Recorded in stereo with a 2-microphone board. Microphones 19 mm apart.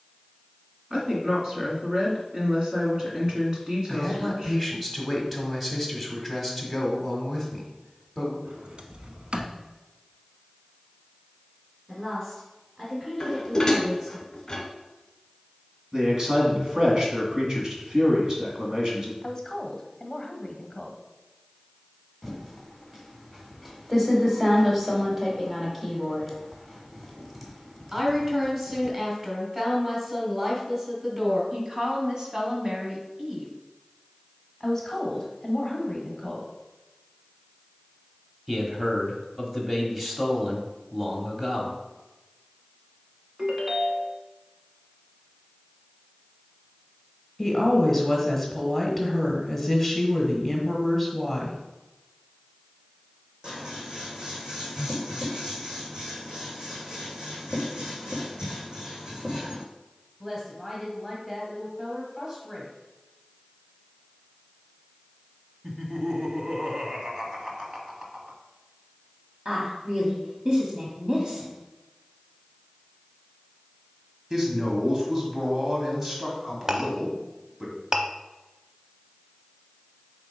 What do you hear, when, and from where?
0.9 s a woman speaking: 35° right (ahead or behind), 2 m
3.9 s a man speaking: 5° right (ahead or behind), 1.4 m
8.4 s a sliding door: 65° right (ahead or behind), 0.7 m
11.9 s a woman speaking: 25° right (ahead or behind), 2 m
13.2 s dishes clattering: 25° left (ahead or behind), 1.3 m
15.9 s a man speaking: 40° right (ahead or behind), 2.0 m
19.2 s a woman speaking: 20° left (ahead or behind), 1.0 m
22.2 s typing on a keyboard: 15° right (ahead or behind), 1.3 m
27.9 s a woman speaking: 15° right (ahead or behind), 2.5 m
31.5 s a woman speaking: 40° right (ahead or behind), 1.4 m
34.6 s a woman speaking: 10° left (ahead or behind), 1.7 m
38.5 s a man speaking: 20° right (ahead or behind), 1.2 m
43.4 s a ringtone: 35° right (ahead or behind), 0.8 m
47.4 s a woman speaking: 5° right (ahead or behind), 1.3 m
53.4 s scissors: 50° right (ahead or behind), 2 m
60.2 s a woman speaking: 5° right (ahead or behind), 1.7 m
65.6 s laughter: 45° right (ahead or behind), 1.5 m
69.5 s a woman speaking: 40° right (ahead or behind), 1.2 m
74.3 s a man speaking: 25° right (ahead or behind), 1.7 m
76.7 s a clink: 30° right (ahead or behind), 0.6 m